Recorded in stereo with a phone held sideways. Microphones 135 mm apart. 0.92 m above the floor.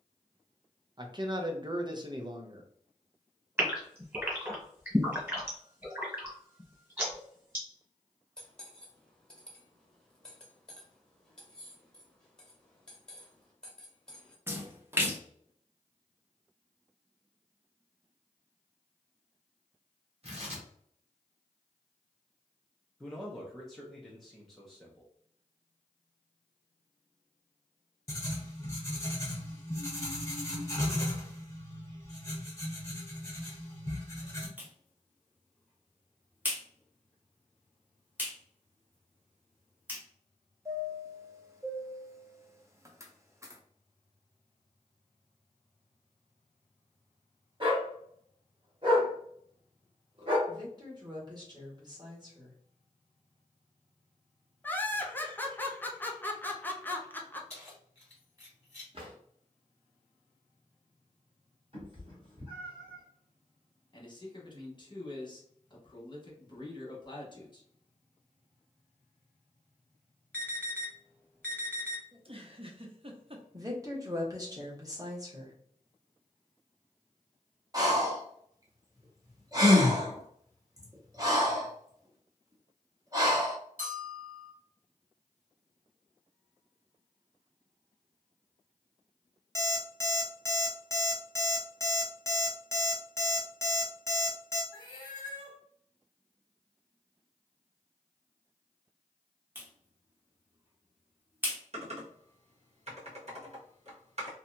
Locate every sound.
1.0 s a man speaking: 35° right (ahead or behind), 0.5 m
3.6 s a gasp: 15° right (ahead or behind), 1.7 m
8.4 s cutlery clinking: 5° left (ahead or behind), 0.8 m
14.5 s a splash: 15° right (ahead or behind), 0.6 m
20.2 s tearing paper: 50° right (ahead or behind), 1.3 m
23.0 s a man speaking: centre (ahead or behind), 0.6 m
28.1 s writing: 20° left (ahead or behind), 0.8 m
34.6 s a clap: 10° right (ahead or behind), 1.0 m
40.6 s a chime: 20° right (ahead or behind), 0.5 m
47.6 s a dog barking: 40° right (ahead or behind), 1.1 m
50.5 s a woman speaking: 30° right (ahead or behind), 1.3 m
54.6 s laughter: 15° left (ahead or behind), 0.6 m
57.5 s keys jangling: 20° right (ahead or behind), 1.6 m
58.9 s a drawer: 45° right (ahead or behind), 1.1 m
61.7 s a cat meowing: 40° right (ahead or behind), 1.5 m
63.9 s a man speaking: 35° left (ahead or behind), 1.1 m
70.3 s an alarm: 10° left (ahead or behind), 1.0 m
72.1 s a giggle: 45° right (ahead or behind), 0.5 m
73.5 s a woman speaking: 25° right (ahead or behind), 1.0 m
77.7 s breathing: 25° right (ahead or behind), 0.8 m
83.8 s a bell: 80° right, 1.6 m
89.5 s an alarm clock: 20° left (ahead or behind), 0.9 m
94.7 s a cat meowing: 35° left (ahead or behind), 1.0 m
99.5 s a clap: 15° right (ahead or behind), 0.9 m
101.7 s typing on a keyboard: 55° right (ahead or behind), 1.3 m